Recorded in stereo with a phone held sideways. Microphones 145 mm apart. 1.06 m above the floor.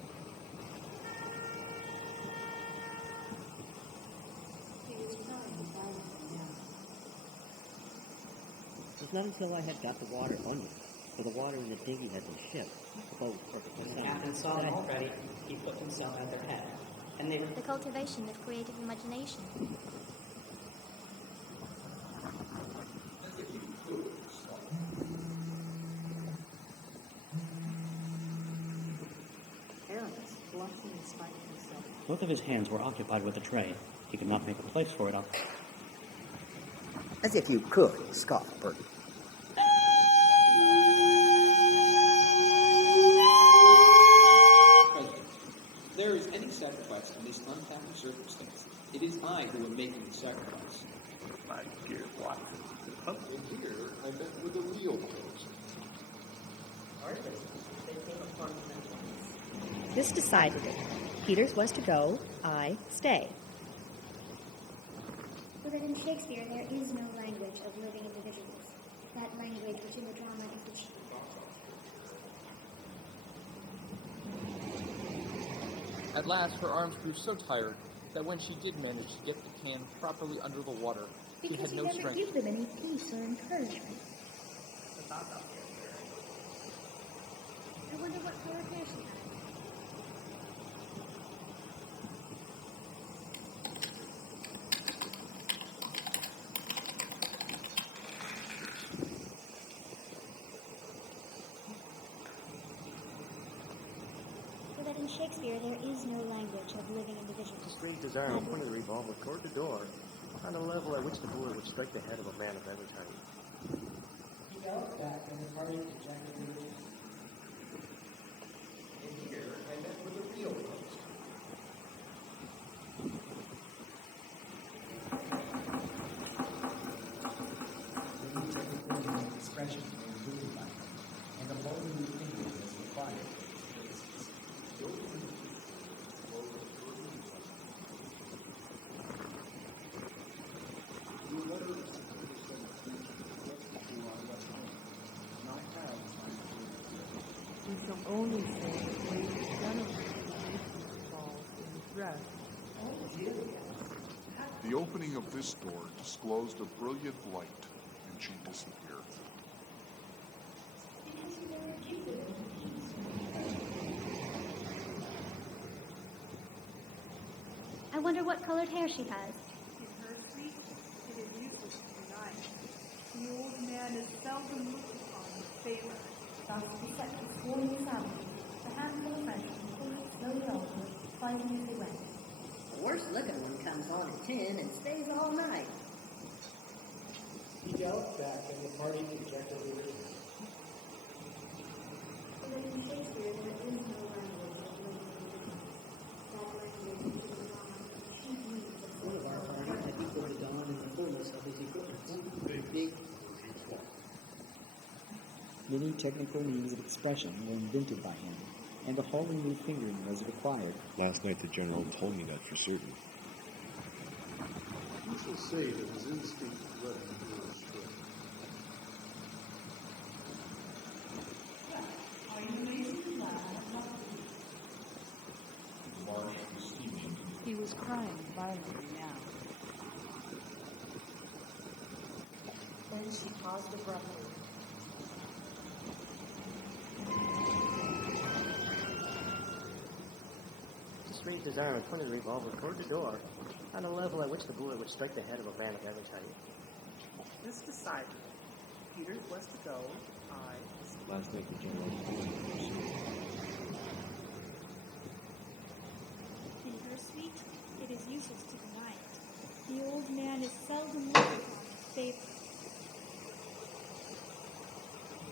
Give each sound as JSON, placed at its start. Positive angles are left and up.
{"t": 1.0, "sound": "a trumpet", "side_deg": 80, "distance_m": 5.0}
{"t": 4.9, "sound": "a woman speaking", "side_deg": -65, "distance_m": 3.0}
{"t": 9.0, "sound": "a man speaking", "side_deg": -65, "distance_m": 0.7}
{"t": 13.8, "sound": "a man speaking", "side_deg": 55, "distance_m": 4.0}
{"t": 17.6, "sound": "a woman speaking", "side_deg": 5, "distance_m": 1.1}
{"t": 23.2, "sound": "a man speaking", "side_deg": 50, "distance_m": 6.0}
{"t": 24.7, "sound": "a phone buzzing", "side_deg": -20, "distance_m": 1.8}
{"t": 29.9, "sound": "a woman speaking", "side_deg": -20, "distance_m": 2.5}
{"t": 32.1, "sound": "a man speaking", "side_deg": -50, "distance_m": 1.0}
{"t": 35.3, "sound": "a clap", "side_deg": 70, "distance_m": 4.5}
{"t": 37.2, "sound": "a man speaking", "side_deg": 20, "distance_m": 0.6}
{"t": 39.6, "sound": "a scream", "side_deg": 50, "distance_m": 1.3}
{"t": 44.9, "sound": "a man speaking", "side_deg": 45, "distance_m": 3.0}
{"t": 51.5, "sound": "a man speaking", "side_deg": -15, "distance_m": 2.0}
{"t": 53.3, "sound": "a man speaking", "side_deg": -35, "distance_m": 3.5}
{"t": 57.0, "sound": "a woman speaking", "side_deg": -15, "distance_m": 6.0}
{"t": 60.0, "sound": "a woman speaking", "side_deg": 55, "distance_m": 0.5}
{"t": 65.6, "sound": "a woman speaking", "side_deg": -65, "distance_m": 3.0}
{"t": 70.9, "sound": "a man speaking", "side_deg": 85, "distance_m": 4.5}
{"t": 76.1, "sound": "a man speaking", "side_deg": -35, "distance_m": 0.7}
{"t": 81.4, "sound": "a woman speaking", "side_deg": -70, "distance_m": 1.7}
{"t": 85.0, "sound": "a man speaking", "side_deg": -10, "distance_m": 5.0}
{"t": 87.9, "sound": "a woman speaking", "side_deg": -80, "distance_m": 2.0}
{"t": 93.3, "sound": "typing on a keyboard", "side_deg": 65, "distance_m": 1.6}
{"t": 98.0, "sound": "crumpling", "side_deg": 5, "distance_m": 9.0}
{"t": 104.8, "sound": "a woman speaking", "side_deg": -45, "distance_m": 1.3}
{"t": 107.5, "sound": "a man speaking", "side_deg": 30, "distance_m": 1.2}
{"t": 114.5, "sound": "a man speaking", "side_deg": 45, "distance_m": 6.5}
{"t": 119.0, "sound": "a man speaking", "side_deg": 0, "distance_m": 4.5}
{"t": 124.8, "sound": "dripping", "side_deg": -15, "distance_m": 3.0}
{"t": 128.2, "sound": "a man speaking", "side_deg": 0, "distance_m": 6.0}
{"t": 134.7, "sound": "a man speaking", "side_deg": 15, "distance_m": 4.5}
{"t": 141.2, "sound": "a man speaking", "side_deg": -35, "distance_m": 2.5}
{"t": 147.7, "sound": "a woman speaking", "side_deg": -15, "distance_m": 1.6}
{"t": 152.8, "sound": "a man speaking", "side_deg": 80, "distance_m": 7.5}
{"t": 154.6, "sound": "a man speaking", "side_deg": 5, "distance_m": 1.0}
{"t": 161.1, "sound": "a woman speaking", "side_deg": 50, "distance_m": 6.5}
{"t": 167.9, "sound": "a woman speaking", "side_deg": -5, "distance_m": 1.7}
{"t": 169.8, "sound": "a woman speaking", "side_deg": -10, "distance_m": 3.5}
{"t": 176.5, "sound": "a woman speaking", "side_deg": 15, "distance_m": 6.5}
{"t": 182.7, "sound": "a woman speaking", "side_deg": 70, "distance_m": 3.0}
{"t": 187.7, "sound": "a man speaking", "side_deg": 50, "distance_m": 4.5}
{"t": 192.4, "sound": "a woman speaking", "side_deg": 15, "distance_m": 5.5}
{"t": 199.0, "sound": "a man speaking", "side_deg": -85, "distance_m": 2.5}
{"t": 201.9, "sound": "a man speaking", "side_deg": 80, "distance_m": 4.5}
{"t": 205.7, "sound": "a man speaking", "side_deg": -50, "distance_m": 1.1}
{"t": 211.0, "sound": "a man speaking", "side_deg": -60, "distance_m": 0.5}
{"t": 215.1, "sound": "a man speaking", "side_deg": -25, "distance_m": 3.0}
{"t": 221.7, "sound": "a woman speaking", "side_deg": 55, "distance_m": 7.0}
{"t": 225.9, "sound": "a man speaking", "side_deg": 45, "distance_m": 6.5}
{"t": 227.4, "sound": "a woman speaking", "side_deg": 5, "distance_m": 1.5}
{"t": 232.9, "sound": "a woman speaking", "side_deg": -25, "distance_m": 4.5}
{"t": 237.1, "sound": "a flute", "side_deg": 70, "distance_m": 2.0}
{"t": 241.0, "sound": "a man speaking", "side_deg": -30, "distance_m": 1.2}
{"t": 247.4, "sound": "a woman speaking", "side_deg": 20, "distance_m": 2.0}
{"t": 251.1, "sound": "a man speaking", "side_deg": 50, "distance_m": 1.2}
{"t": 256.6, "sound": "a woman speaking", "side_deg": 50, "distance_m": 1.9}
{"t": 261.1, "sound": "a gunshot", "side_deg": 5, "distance_m": 1.2}